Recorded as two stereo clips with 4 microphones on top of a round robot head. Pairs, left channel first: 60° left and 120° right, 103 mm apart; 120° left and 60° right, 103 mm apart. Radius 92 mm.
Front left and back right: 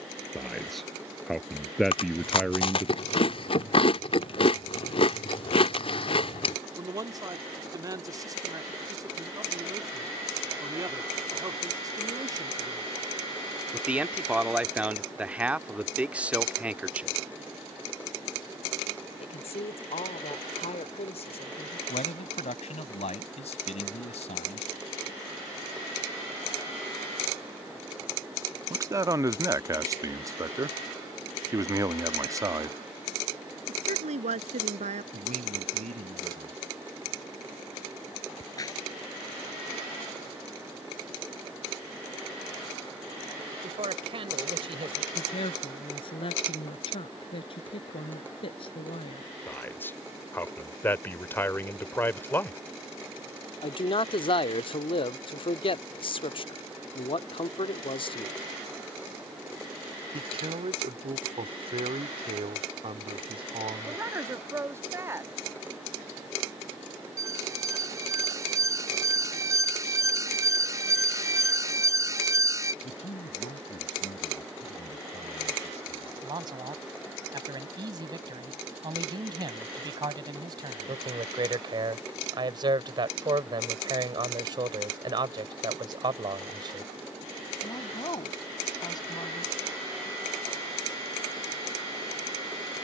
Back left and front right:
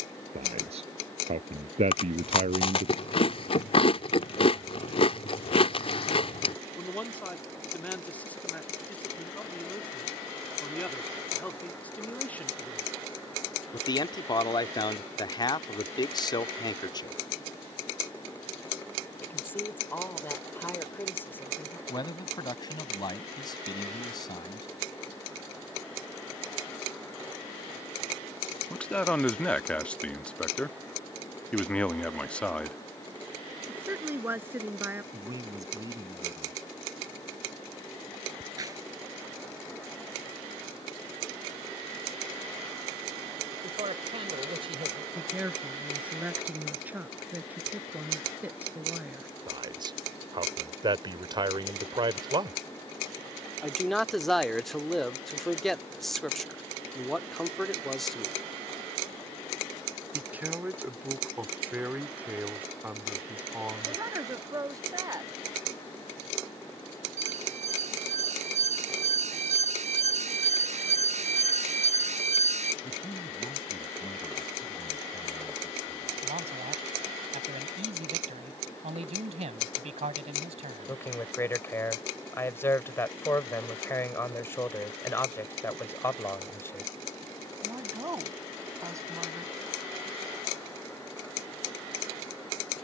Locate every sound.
0.3 s a man speaking: 30° right
1.9 s chewing: 90° left
6.8 s a man speaking: 165° right
13.7 s a man speaking: 160° left
19.2 s a woman speaking: 55° left
21.9 s a man speaking: 70° left
28.7 s a man speaking: 165° right
33.7 s a woman speaking: 130° right
35.1 s a man speaking: 115° right
38.4 s a crack: straight ahead
43.6 s a man speaking: 90° right
45.1 s a woman speaking: 20° left
49.5 s a man speaking: 15° right
53.6 s a man speaking: 35° left
60.1 s a man speaking: 130° right
63.9 s a woman speaking: 80° right
67.2 s an alarm: 65° right
72.8 s a man speaking: 60° left
76.2 s a man speaking: 75° right
80.9 s a man speaking: 170° right
87.6 s a woman speaking: 5° left